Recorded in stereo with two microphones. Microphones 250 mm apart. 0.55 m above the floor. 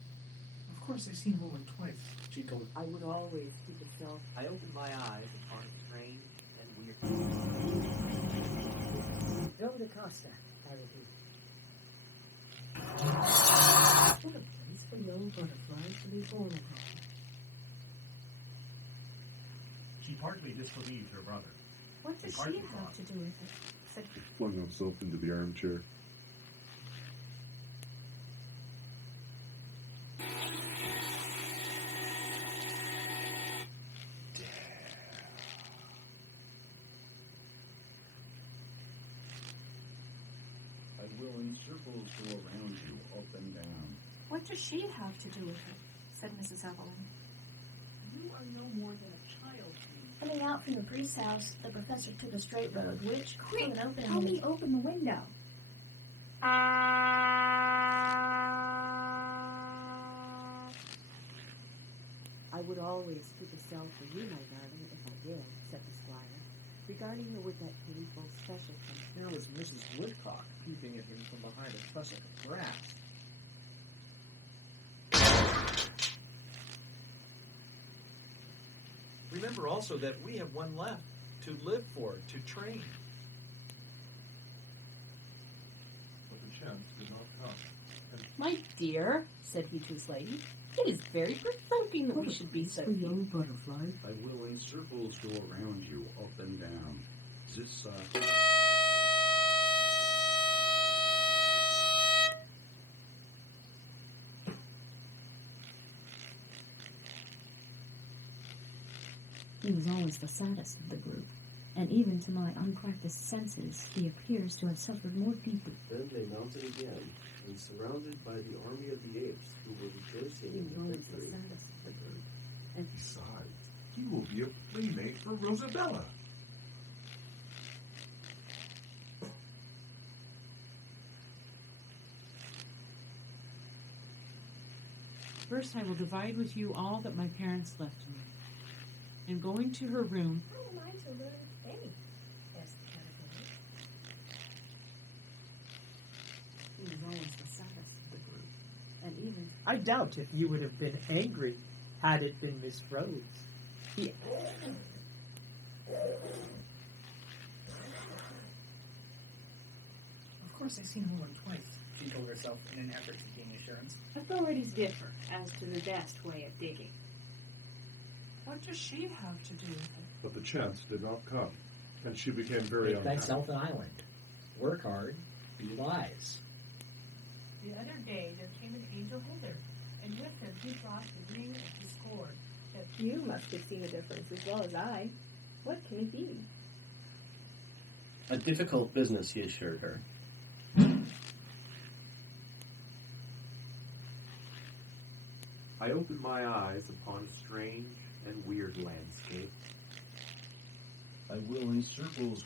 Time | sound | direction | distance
0.7 | a man speaking | 35° left (ahead or behind) | 1.4 m
2.8 | a woman speaking | 5° left (ahead or behind) | 1.1 m
4.3 | a man speaking | 45° left (ahead or behind) | 1.9 m
7.0 | a bird | 35° left (ahead or behind) | 2.5 m
9.6 | a man speaking | 40° left (ahead or behind) | 2 m
12.8 | a sliding door | 75° left (ahead or behind) | 0.5 m
14.2 | a woman speaking | 20° left (ahead or behind) | 1.7 m
20.0 | a man speaking | 30° left (ahead or behind) | 2.5 m
22.0 | a woman speaking | 15° right (ahead or behind) | 1.0 m
24.2 | a man speaking | 25° right (ahead or behind) | 0.7 m
30.2 | a blender | 25° left (ahead or behind) | 1.1 m
34.3 | whispering | 35° right (ahead or behind) | 0.8 m
41.0 | a man speaking | 30° left (ahead or behind) | 1.5 m
44.3 | a woman speaking | 15° left (ahead or behind) | 1.6 m
48.0 | a woman speaking | 60° left (ahead or behind) | 1.3 m
50.2 | a woman speaking | 50° left (ahead or behind) | 2.0 m
53.4 | a woman speaking | 40° left (ahead or behind) | 0.9 m
56.4 | a trumpet | 5° left (ahead or behind) | 1.2 m
62.5 | a woman speaking | 15° right (ahead or behind) | 0.6 m
69.2 | a man speaking | 25° left (ahead or behind) | 0.7 m
75.1 | a gunshot | 5° left (ahead or behind) | 1.3 m
79.3 | a man speaking | centre (ahead or behind) | 1.1 m
86.3 | a man speaking | 50° left (ahead or behind) | 1.5 m
88.4 | a woman speaking | 20° left (ahead or behind) | 0.8 m
92.1 | a woman speaking | 20° left (ahead or behind) | 1.7 m
94.0 | a man speaking | 20° left (ahead or behind) | 2 m
98.1 | a violin | 20° left (ahead or behind) | 0.7 m
104.5 | a snare drum | 65° left (ahead or behind) | 1.6 m
109.6 | a woman speaking | 25° left (ahead or behind) | 0.7 m
115.9 | a man speaking | 40° left (ahead or behind) | 2 m
120.5 | a woman speaking | 40° left (ahead or behind) | 2 m
122.9 | a man speaking | 60° left (ahead or behind) | 1.6 m
129.2 | a snare drum | 10° right (ahead or behind) | 0.7 m
135.5 | a woman speaking | centre (ahead or behind) | 0.6 m
140.5 | a woman speaking | 30° left (ahead or behind) | 2.5 m
146.8 | a woman speaking | 20° left (ahead or behind) | 1.2 m
149.7 | a woman speaking | 15° right (ahead or behind) | 0.6 m
154.2 | a zipper | 55° left (ahead or behind) | 0.7 m
160.4 | a man speaking | 30° right (ahead or behind) | 1.2 m
164.2 | a woman speaking | 30° right (ahead or behind) | 0.9 m
168.5 | a woman speaking | centre (ahead or behind) | 1.3 m
170.2 | a man speaking | 40° right (ahead or behind) | 1.2 m
172.8 | a man speaking | 40° left (ahead or behind) | 1.1 m
177.6 | a woman speaking | 30° left (ahead or behind) | 2.5 m
183.0 | a woman speaking | 25° left (ahead or behind) | 1.5 m
188.3 | a man speaking | 35° right (ahead or behind) | 0.9 m
190.7 | a whoosh | 70° left (ahead or behind) | 1.7 m
195.8 | a man speaking | 10° right (ahead or behind) | 1.0 m
201.3 | a man speaking | 35° left (ahead or behind) | 2.5 m